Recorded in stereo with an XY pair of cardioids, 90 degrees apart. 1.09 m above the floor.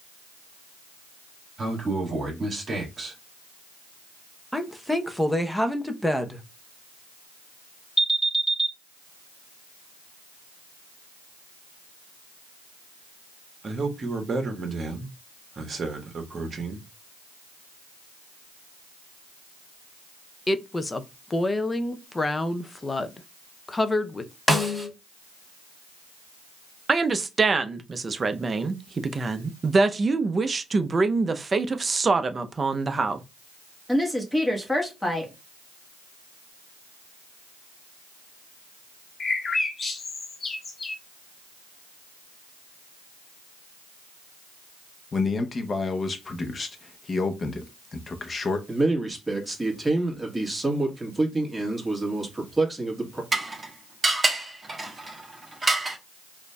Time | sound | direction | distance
1.6 | a man speaking | 45° right | 1.7 m
4.5 | a woman speaking | 5° left | 0.8 m
8.0 | an alarm | 5° left | 2.5 m
13.6 | a man speaking | 45° right | 1.2 m
20.5 | a woman speaking | 25° left | 0.6 m
24.5 | a snare drum | 5° left | 2.5 m
26.9 | a woman speaking | 35° right | 0.5 m
33.9 | a woman speaking | straight ahead | 1.4 m
39.2 | a bird | 40° left | 0.9 m
45.1 | a man speaking | 40° left | 0.9 m
48.7 | a man speaking | 10° right | 1.6 m
53.3 | dishes clattering | 25° right | 1.1 m